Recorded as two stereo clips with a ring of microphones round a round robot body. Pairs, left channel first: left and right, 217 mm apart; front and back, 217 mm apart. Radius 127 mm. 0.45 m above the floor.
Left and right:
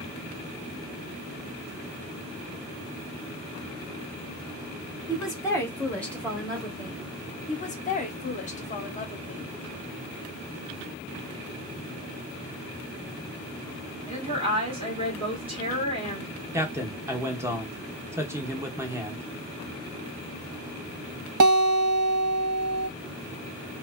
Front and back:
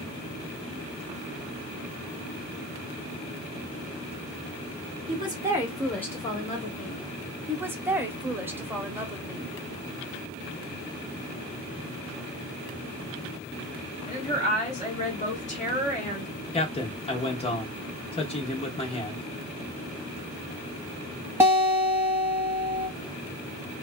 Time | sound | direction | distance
5.1 | a woman speaking | 150° left | 1.1 m
7.5 | a woman speaking | 105° left | 0.8 m
14.1 | a woman speaking | 40° right | 1.7 m
16.5 | a man speaking | 25° right | 0.8 m
21.4 | a guitar | 100° right | 0.7 m